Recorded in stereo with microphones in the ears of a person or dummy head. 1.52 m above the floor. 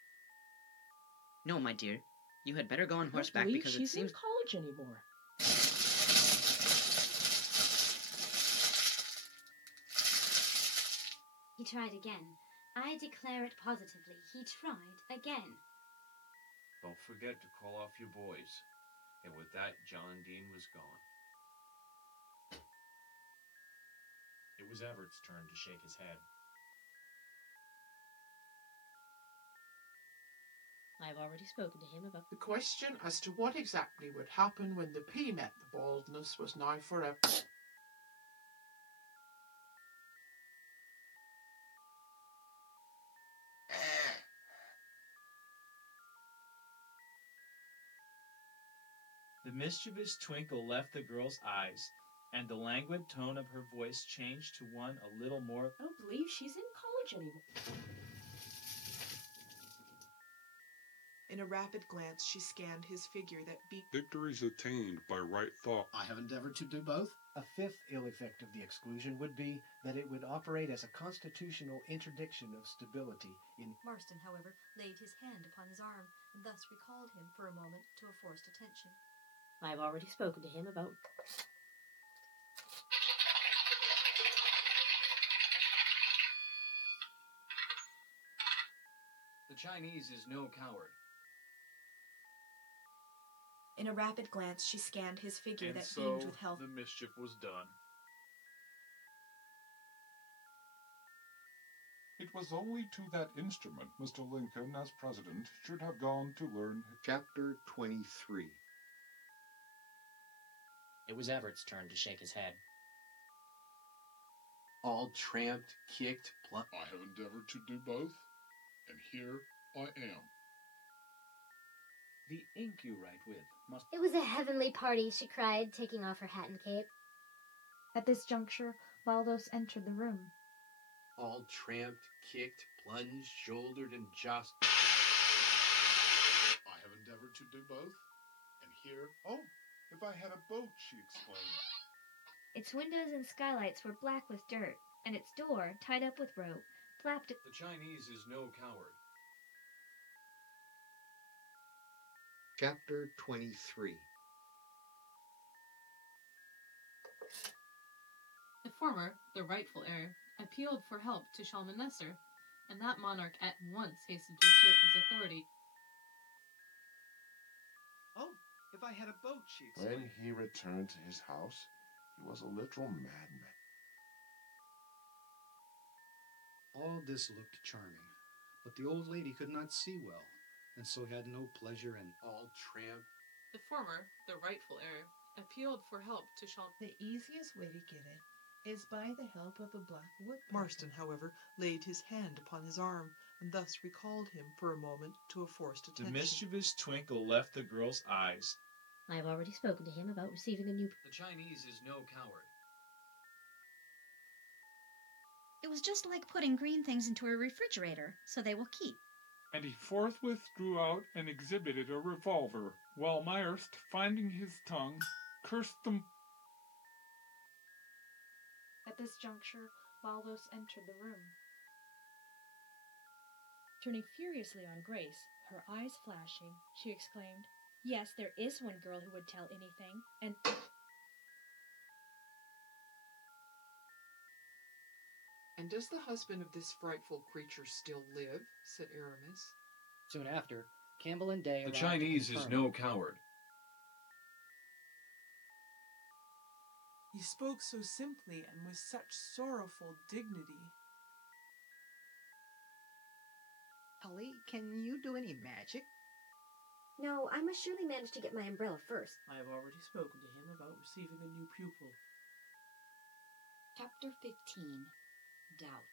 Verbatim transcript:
No, my dear. You had better go on horseback because it seems... She's in college anymore. He tried again. I declare it positively. He tried again. Don't forget to call off your boys. And with that, John Dean was gone. It was Everett's turn to shake his head. I've already spoken to him about... The question as to what exactly would happen when the P met the baldness was now forever... The mischievous twinkle left the girl's eyes, and the languid tone of her voice changed to one a little more... I don't believe she's in college anymore. In a rapid glance, she scanned his figure that beat... Victories attained by right thought. I have endeavored to do both. A fifth ill effect of the exclusion would be that it would operate as a constitutional interdiction of stability in... Marston, however, laid his hand upon his arm, and thus recalled him for a moment to a forced attention. I've already spoken to him about... The Chinese is no coward. In a rapid glance, she scanned his figure and that so beamed with health. The mischief was done. It was only to that instrument Mister Lincoln, as president, should have gone to learn... Chapter twenty-three. It was Everett's turn to shake his head. All tramped, kicked, plucked. I have endeavored to do both, and here I am. The ink you write with must... It was a heavenly party, she cried, taking off her hat and cape. At this juncture, Baldos entered the room. All tramped, kicked, plunged, shouldered, and jostled. I have endeavored to do both, and here... Oh! If I had a boat, she exclaimed. Its windows and skylights were black with dirt, and its door, tied up with rope, flapped... The Chinese is no coward. Chapter twenty-three. The former, the rightful heir, appealed for help to Shalmaneser, and that monarch at once hastened to assert his authority. Oh! If I had a boat, she exclaimed. When he returned to his house, he was a literal madman. All this looked charming, but the old lady could not see well, and so had no pleasure in all tramp. The former, the rightful heir, appealed for help to Shal... The easiest way to get it is by the help of a black woodpecker. Marston, however, laid his hand upon his arm, and thus recalled him for a moment to a forced attention. The mischievous twinkle left the girl's eyes. I have already spoken to him about receiving a new... The Chinese is no coward. It was just like putting green things into a refrigerator, so they will keep. And he forthwith drew out and exhibited a revolver, while Myerst, finding his tongue, cursed them... At this juncture, Baldos entered the room. Turning furiously on Grace, her eyes flashing, she exclaimed, "Yes, there is one girl who would tell anything, and..." "And does the husband of this frightful creature still live?" said Aramis. Soon after, Campbell and Day... The Chinese is no coward. He spoke so simply and with such sorrowful dignity. Ellie, can you do any magic? No, I must surely manage to get my umbrella first. I have already spoken to him about receiving a new pupil. Chapter fifteen. Doubt.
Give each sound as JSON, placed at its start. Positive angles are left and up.
{"t": 1.4, "sound": "a man speaking", "side_deg": 55, "distance_m": 0.6}
{"t": 3.1, "sound": "a woman speaking", "side_deg": -20, "distance_m": 0.5}
{"t": 5.4, "sound": "crumpling", "side_deg": -20, "distance_m": 0.9}
{"t": 11.6, "sound": "a woman speaking", "side_deg": 50, "distance_m": 1.2}
{"t": 16.8, "sound": "a man speaking", "side_deg": -45, "distance_m": 1.3}
{"t": 22.5, "sound": "a drawer", "side_deg": 15, "distance_m": 1.5}
{"t": 24.6, "sound": "a man speaking", "side_deg": 30, "distance_m": 1.5}
{"t": 31.0, "sound": "a woman speaking", "side_deg": 35, "distance_m": 0.6}
{"t": 32.3, "sound": "a woman speaking", "side_deg": -55, "distance_m": 1.2}
{"t": 37.2, "sound": "writing", "side_deg": -80, "distance_m": 0.9}
{"t": 43.7, "sound": "a squeak", "side_deg": 45, "distance_m": 1.0}
{"t": 49.4, "sound": "a man speaking", "side_deg": 20, "distance_m": 1.5}
{"t": 55.8, "sound": "a woman speaking", "side_deg": -80, "distance_m": 1.4}
{"t": 57.5, "sound": "an explosion", "side_deg": 50, "distance_m": 1.2}
{"t": 61.3, "sound": "a woman speaking", "side_deg": -55, "distance_m": 0.7}
{"t": 63.9, "sound": "a man speaking", "side_deg": 60, "distance_m": 0.5}
{"t": 65.9, "sound": "a man speaking", "side_deg": 75, "distance_m": 1.4}
{"t": 67.3, "sound": "a man speaking", "side_deg": -15, "distance_m": 0.9}
{"t": 73.8, "sound": "a woman speaking", "side_deg": -75, "distance_m": 1.5}
{"t": 79.6, "sound": "a woman speaking", "side_deg": -10, "distance_m": 0.8}
{"t": 81.0, "sound": "keys jangling", "side_deg": -55, "distance_m": 1.0}
{"t": 82.9, "sound": "typing on a keyboard", "side_deg": -50, "distance_m": 1.1}
{"t": 89.5, "sound": "a man speaking", "side_deg": 15, "distance_m": 1.2}
{"t": 93.8, "sound": "a woman speaking", "side_deg": -60, "distance_m": 1.0}
{"t": 95.6, "sound": "a man speaking", "side_deg": 5, "distance_m": 0.7}
{"t": 102.2, "sound": "a man speaking", "side_deg": -20, "distance_m": 1.0}
{"t": 107.0, "sound": "a man speaking", "side_deg": -75, "distance_m": 0.8}
{"t": 111.1, "sound": "a man speaking", "side_deg": -25, "distance_m": 0.7}
{"t": 114.8, "sound": "a man speaking", "side_deg": -20, "distance_m": 1.0}
{"t": 116.7, "sound": "a man speaking", "side_deg": 5, "distance_m": 1.2}
{"t": 122.3, "sound": "a man speaking", "side_deg": 5, "distance_m": 1.2}
{"t": 123.9, "sound": "a woman speaking", "side_deg": -15, "distance_m": 0.9}
{"t": 128.0, "sound": "a woman speaking", "side_deg": 40, "distance_m": 0.5}
{"t": 131.2, "sound": "a man speaking", "side_deg": -45, "distance_m": 1.1}
{"t": 134.6, "sound": "a hiss", "side_deg": 70, "distance_m": 1.0}
{"t": 136.7, "sound": "a man speaking", "side_deg": 45, "distance_m": 1.3}
{"t": 139.2, "sound": "a man speaking", "side_deg": -25, "distance_m": 1.0}
{"t": 141.1, "sound": "a squeak", "side_deg": -35, "distance_m": 1.5}
{"t": 142.6, "sound": "a woman speaking", "side_deg": 50, "distance_m": 0.6}
{"t": 147.4, "sound": "a man speaking", "side_deg": -40, "distance_m": 1.2}
{"t": 152.6, "sound": "a man speaking", "side_deg": -65, "distance_m": 1.0}
{"t": 157.0, "sound": "keys jangling", "side_deg": -55, "distance_m": 1.2}
{"t": 158.6, "sound": "a woman speaking", "side_deg": 15, "distance_m": 1.6}
{"t": 164.4, "sound": "a chime", "side_deg": 55, "distance_m": 0.7}
{"t": 168.2, "sound": "a man speaking", "side_deg": 55, "distance_m": 0.9}
{"t": 169.8, "sound": "a man speaking", "side_deg": 45, "distance_m": 0.7}
{"t": 176.7, "sound": "a man speaking", "side_deg": -50, "distance_m": 0.7}
{"t": 182.2, "sound": "a man speaking", "side_deg": 65, "distance_m": 1.2}
{"t": 183.5, "sound": "a woman speaking", "side_deg": -70, "distance_m": 1.0}
{"t": 186.8, "sound": "a woman speaking", "side_deg": -55, "distance_m": 0.9}
{"t": 190.5, "sound": "a woman speaking", "side_deg": 75, "distance_m": 0.7}
{"t": 196.0, "sound": "a man speaking", "side_deg": -60, "distance_m": 1.0}
{"t": 199.1, "sound": "a woman speaking", "side_deg": 45, "distance_m": 0.5}
{"t": 201.0, "sound": "a man speaking", "side_deg": 75, "distance_m": 1.2}
{"t": 205.6, "sound": "a woman speaking", "side_deg": -55, "distance_m": 0.6}
{"t": 209.5, "sound": "a man speaking", "side_deg": 15, "distance_m": 0.9}
{"t": 215.0, "sound": "a bell", "side_deg": 70, "distance_m": 1.1}
{"t": 218.9, "sound": "a woman speaking", "side_deg": 35, "distance_m": 1.1}
{"t": 223.8, "sound": "a woman speaking", "side_deg": -25, "distance_m": 0.5}
{"t": 230.4, "sound": "a gunshot", "side_deg": -75, "distance_m": 0.9}
{"t": 235.6, "sound": "a woman speaking", "side_deg": -50, "distance_m": 1.1}
{"t": 240.1, "sound": "a man speaking", "side_deg": -30, "distance_m": 0.5}
{"t": 241.7, "sound": "a man speaking", "side_deg": 40, "distance_m": 0.7}
{"t": 247.1, "sound": "a woman speaking", "side_deg": -65, "distance_m": 0.8}
{"t": 254.0, "sound": "a man speaking", "side_deg": -5, "distance_m": 0.5}
{"t": 257.0, "sound": "a woman speaking", "side_deg": -20, "distance_m": 0.7}
{"t": 259.3, "sound": "a woman speaking", "side_deg": -60, "distance_m": 0.8}
{"t": 263.8, "sound": "a woman speaking", "side_deg": -30, "distance_m": 0.8}